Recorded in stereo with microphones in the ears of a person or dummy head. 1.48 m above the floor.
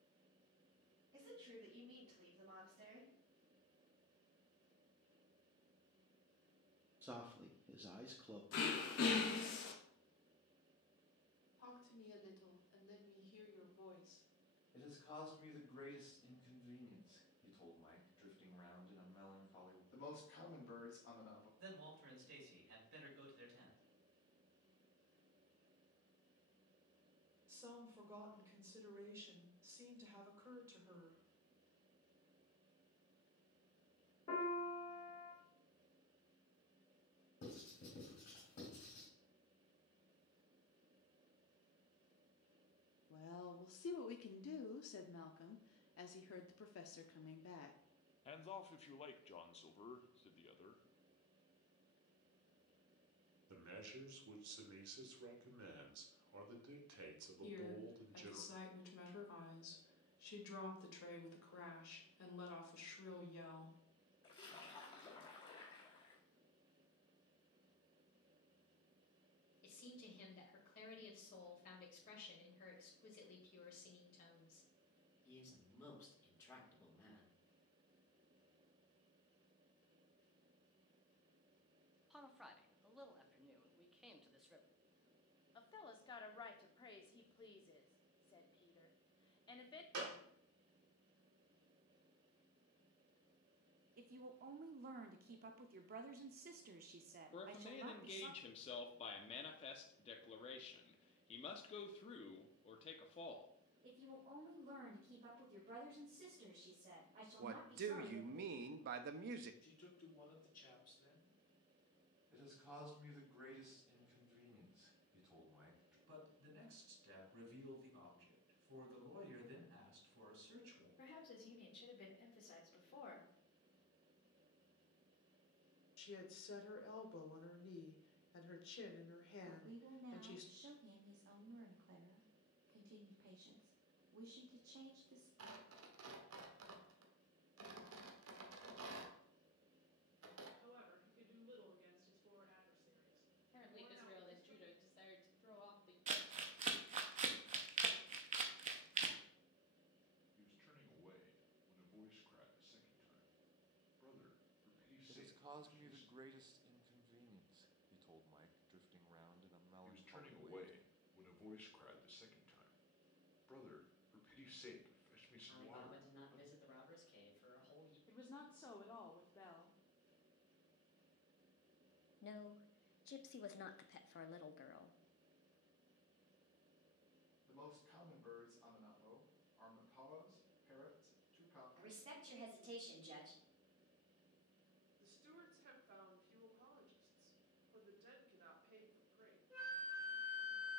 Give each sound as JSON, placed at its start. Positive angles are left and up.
{"t": 1.1, "sound": "a woman speaking", "side_deg": -15, "distance_m": 2.5}
{"t": 7.0, "sound": "a man speaking", "side_deg": -15, "distance_m": 0.7}
{"t": 8.5, "sound": "throat clearing", "side_deg": 55, "distance_m": 1.0}
{"t": 11.6, "sound": "a woman speaking", "side_deg": 85, "distance_m": 1.7}
{"t": 14.7, "sound": "a man speaking", "side_deg": 35, "distance_m": 2.5}
{"t": 19.9, "sound": "a man speaking", "side_deg": 60, "distance_m": 3.0}
{"t": 21.6, "sound": "a man speaking", "side_deg": -80, "distance_m": 2.5}
{"t": 27.5, "sound": "a woman speaking", "side_deg": -20, "distance_m": 1.9}
{"t": 34.3, "sound": "a piano", "side_deg": 35, "distance_m": 2.5}
{"t": 37.4, "sound": "writing", "side_deg": 55, "distance_m": 4.0}
{"t": 43.1, "sound": "a woman speaking", "side_deg": 75, "distance_m": 0.6}
{"t": 48.2, "sound": "a man speaking", "side_deg": 35, "distance_m": 0.5}
{"t": 53.5, "sound": "a man speaking", "side_deg": -75, "distance_m": 1.4}
{"t": 57.4, "sound": "a woman speaking", "side_deg": 85, "distance_m": 2.0}
{"t": 64.2, "sound": "a splash", "side_deg": 25, "distance_m": 1.0}
{"t": 69.6, "sound": "a woman speaking", "side_deg": 45, "distance_m": 1.7}
{"t": 75.2, "sound": "a man speaking", "side_deg": 15, "distance_m": 1.5}
{"t": 82.1, "sound": "a man speaking", "side_deg": 0, "distance_m": 0.7}
{"t": 85.5, "sound": "a woman speaking", "side_deg": 30, "distance_m": 0.8}
{"t": 89.9, "sound": "a gunshot", "side_deg": -80, "distance_m": 1.4}
{"t": 94.0, "sound": "a woman speaking", "side_deg": -40, "distance_m": 0.5}
{"t": 97.3, "sound": "a man speaking", "side_deg": 30, "distance_m": 0.7}
{"t": 103.8, "sound": "a woman speaking", "side_deg": -35, "distance_m": 1.9}
{"t": 107.4, "sound": "a man speaking", "side_deg": -45, "distance_m": 0.5}
{"t": 109.6, "sound": "a man speaking", "side_deg": 50, "distance_m": 3.5}
{"t": 112.3, "sound": "a man speaking", "side_deg": 0, "distance_m": 3.5}
{"t": 116.1, "sound": "a man speaking", "side_deg": -75, "distance_m": 3.5}
{"t": 121.0, "sound": "a woman speaking", "side_deg": 50, "distance_m": 1.9}
{"t": 126.0, "sound": "a woman speaking", "side_deg": 65, "distance_m": 1.0}
{"t": 129.4, "sound": "a woman speaking", "side_deg": -50, "distance_m": 0.7}
{"t": 135.4, "sound": "tearing paper", "side_deg": -75, "distance_m": 1.0}
{"t": 140.6, "sound": "a woman speaking", "side_deg": -40, "distance_m": 1.3}
{"t": 143.5, "sound": "a woman speaking", "side_deg": 30, "distance_m": 1.0}
{"t": 146.1, "sound": "crumpling", "side_deg": -30, "distance_m": 0.6}
{"t": 150.4, "sound": "a man speaking", "side_deg": 0, "distance_m": 1.1}
{"t": 155.1, "sound": "a man speaking", "side_deg": -25, "distance_m": 0.6}
{"t": 159.8, "sound": "a man speaking", "side_deg": 15, "distance_m": 1.1}
{"t": 165.5, "sound": "a man speaking", "side_deg": 55, "distance_m": 2.5}
{"t": 168.1, "sound": "a woman speaking", "side_deg": 25, "distance_m": 0.7}
{"t": 172.2, "sound": "a woman speaking", "side_deg": 60, "distance_m": 0.6}
{"t": 177.5, "sound": "a man speaking", "side_deg": 10, "distance_m": 3.0}
{"t": 181.8, "sound": "a woman speaking", "side_deg": -30, "distance_m": 1.7}
{"t": 185.0, "sound": "a woman speaking", "side_deg": -45, "distance_m": 1.3}
{"t": 189.5, "sound": "a flute", "side_deg": 0, "distance_m": 1.5}